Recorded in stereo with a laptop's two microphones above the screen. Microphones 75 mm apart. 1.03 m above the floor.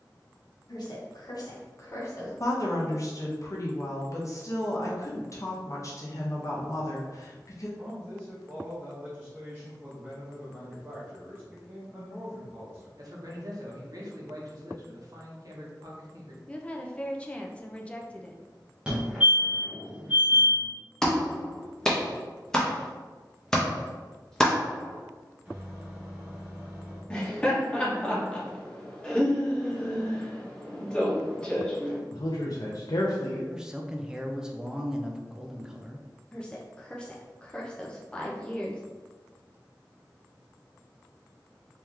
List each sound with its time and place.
0.7 s a woman speaking: 65° left (ahead or behind), 1.4 m; by 2.3 s 35° left (ahead or behind), 1.2 m
2.4 s a woman speaking: 45° left (ahead or behind), 1.1 m
7.8 s a man speaking: 15° right (ahead or behind), 0.8 m
13.0 s a man speaking: 55° right (ahead or behind), 1.1 m
16.5 s a woman speaking: 15° left (ahead or behind), 0.6 m
18.9 s a fire alarm: 15° right (ahead or behind), 1.2 m
21.0 s a clap: 5° left (ahead or behind), 1.1 m
25.4 s a microwave: 20° right (ahead or behind), 1.1 m
27.1 s laughter: 10° left (ahead or behind), 1.5 m
32.1 s a man speaking: 55° left (ahead or behind), 0.7 m
33.5 s a man speaking: 10° right (ahead or behind), 0.6 m
36.3 s a woman speaking: 10° left (ahead or behind), 0.6 m